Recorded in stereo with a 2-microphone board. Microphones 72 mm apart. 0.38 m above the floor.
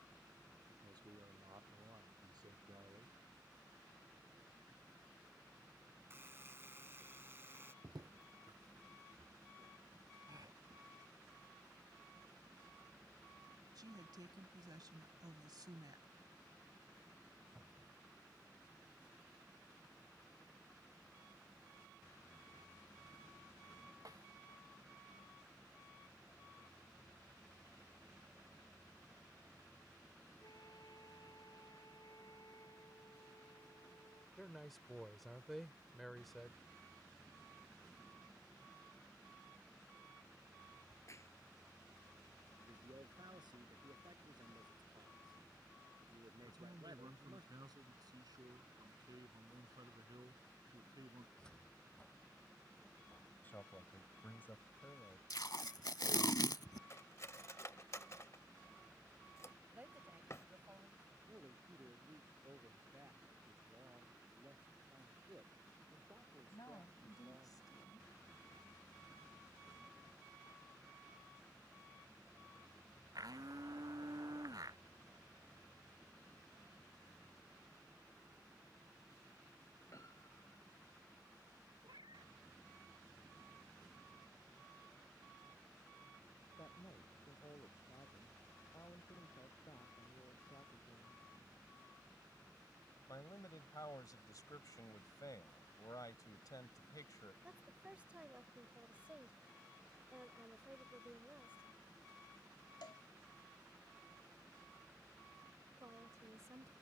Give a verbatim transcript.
Because we are not on East Charlie. She had taken possession over Sumat. They're nice boys, aren't they? Mary said. The old fallacy that the effect resembles its cause. You would make wet weather. Run from the castle to the seashore, from a cave on one side of the hill to a cave on the other. Shop like it brings up the parallel. Like the tank of the phone. Really, Peter reached over his back with his long left hind foot and thoughtfully scratched his long skin. That night, when all was silent, Alan put himself back on the old soccer game. My limited powers of description would fail were I to attempt to picture it. That's the first time I've been called a saint, and I'm afraid it will be the last. Quality is something.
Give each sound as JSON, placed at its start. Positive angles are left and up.
{"t": 0.7, "sound": "a man speaking", "side_deg": -65}
{"t": 6.1, "sound": "a buzzer", "side_deg": -35}
{"t": 7.8, "sound": "footsteps", "side_deg": -60}
{"t": 10.2, "sound": "a gasp", "side_deg": -55}
{"t": 13.8, "sound": "a woman speaking", "side_deg": -65}
{"t": 17.6, "sound": "a cupboard door", "side_deg": -15}
{"t": 24.1, "sound": "a snare drum", "side_deg": -55}
{"t": 30.4, "sound": "a flute", "side_deg": 60}
{"t": 34.4, "sound": "a man speaking", "side_deg": 0}
{"t": 40.9, "sound": "a crack", "side_deg": 40}
{"t": 42.6, "sound": "a man speaking", "side_deg": -75}
{"t": 46.5, "sound": "a man speaking", "side_deg": -65}
{"t": 51.4, "sound": "a cupboard door", "side_deg": 10}
{"t": 53.4, "sound": "a man speaking", "side_deg": 25}
{"t": 55.3, "sound": "tape being pulled", "side_deg": 60}
{"t": 56.9, "sound": "cutlery clinking", "side_deg": 40}
{"t": 59.7, "sound": "a woman speaking", "side_deg": -25}
{"t": 61.2, "sound": "a man speaking", "side_deg": -35}
{"t": 66.5, "sound": "a woman speaking", "side_deg": 55}
{"t": 73.2, "sound": "a blender", "side_deg": -55}
{"t": 79.9, "sound": "a piano", "side_deg": 45}
{"t": 81.8, "sound": "a cat meowing", "side_deg": -75}
{"t": 86.6, "sound": "a woman speaking", "side_deg": 50}
{"t": 93.1, "sound": "a man speaking", "side_deg": 55}
{"t": 97.4, "sound": "a woman speaking", "side_deg": -20}
{"t": 102.8, "sound": "a cowbell", "side_deg": 75}
{"t": 105.8, "sound": "a woman speaking", "side_deg": -45}